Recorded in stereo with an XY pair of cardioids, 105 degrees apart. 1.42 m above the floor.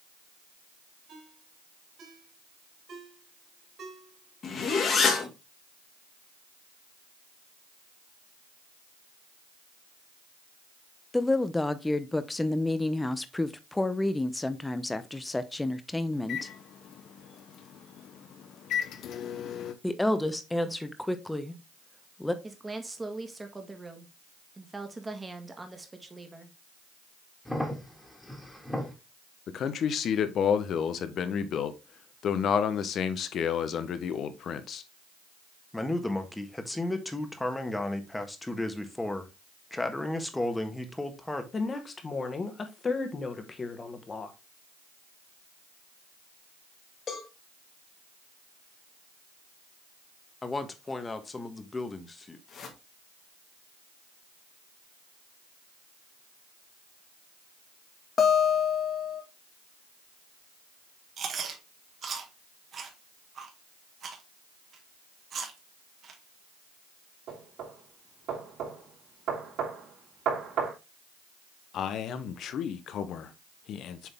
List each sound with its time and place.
1.1 s a ringtone: 60° right, 4 m
4.4 s a zipper: 50° left, 2 m
11.1 s a woman speaking: 15° left, 0.7 m
16.3 s a microwave: 70° left, 0.7 m
19.8 s a woman speaking: 10° left, 1.1 m
22.4 s a woman speaking: 15° right, 1.7 m
27.4 s a crack: 5° left, 2.0 m
29.5 s a man speaking: 60° left, 0.9 m
35.7 s a man speaking: 10° left, 1.4 m
41.5 s a woman speaking: 35° left, 1.6 m
47.1 s a cowbell: 50° left, 3 m
50.4 s a man speaking: 25° left, 1.2 m
52.5 s a whoosh: 60° left, 2.5 m
58.2 s a guitar: 40° left, 1.9 m
61.2 s chewing: 50° right, 1.8 m
67.3 s knocking: 65° right, 3.5 m
71.7 s a man speaking: 70° left, 0.9 m